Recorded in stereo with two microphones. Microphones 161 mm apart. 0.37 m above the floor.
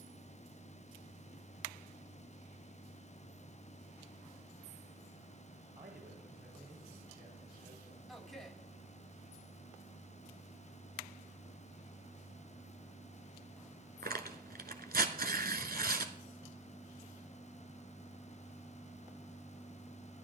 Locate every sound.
5.8 s a man speaking: 80° right, 8 m; by 8.0 s 75° right (ahead or behind), 7 m
8.1 s a man speaking: centre (ahead or behind), 3 m
14.0 s tearing paper: 70° right (ahead or behind), 1.1 m